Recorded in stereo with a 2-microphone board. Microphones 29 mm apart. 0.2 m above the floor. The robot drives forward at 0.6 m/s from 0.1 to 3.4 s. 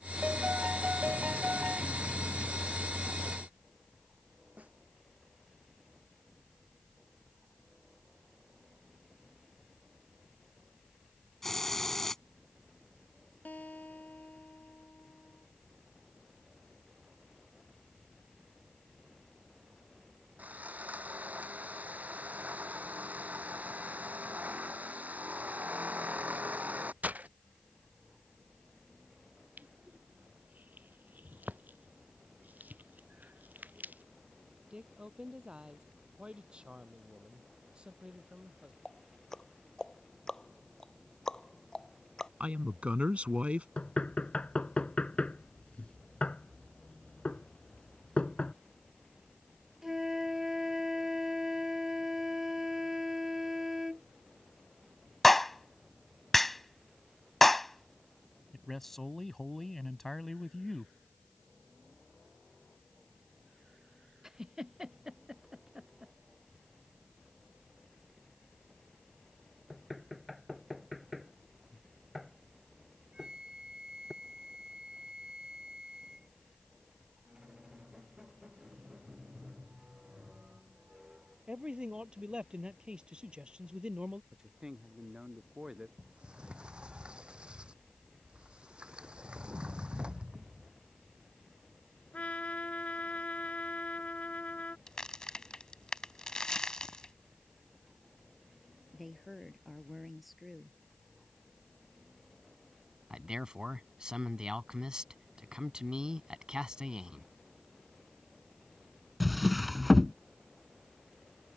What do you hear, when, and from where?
0.2 s a piano: 55° right (ahead or behind)
4.6 s a snare drum: 65° right (ahead or behind)
11.4 s a hiss: 10° left (ahead or behind)
13.4 s a guitar: 70° left (ahead or behind)
20.4 s sawing: 70° right (ahead or behind)
27.0 s breaking glass: 65° right (ahead or behind)
29.6 s crushing: 90° right
34.7 s a woman speaking: 30° right (ahead or behind)
36.2 s a man speaking: 35° right (ahead or behind)
38.9 s ticking: 20° left (ahead or behind)
42.4 s a woman speaking: 50° right (ahead or behind)
43.8 s knocking: 40° left (ahead or behind)
49.8 s a flute: 10° right (ahead or behind)
55.2 s a clap: 5° left (ahead or behind)
58.5 s a man speaking: 10° left (ahead or behind)
64.2 s a giggle: 15° right (ahead or behind)
69.7 s knocking: centre (ahead or behind)
73.1 s a flute: 30° right (ahead or behind)
77.3 s a squeak: 20° right (ahead or behind)
81.5 s a man speaking: 35° right (ahead or behind)
84.3 s a man speaking: 20° right (ahead or behind)
86.0 s a sliding door: 35° right (ahead or behind)
92.1 s a trumpet: 50° left (ahead or behind)
94.9 s a crack: 25° left (ahead or behind)
98.9 s a woman speaking: centre (ahead or behind)
103.1 s a man speaking: 30° right (ahead or behind)
109.2 s a drawer: 5° right (ahead or behind)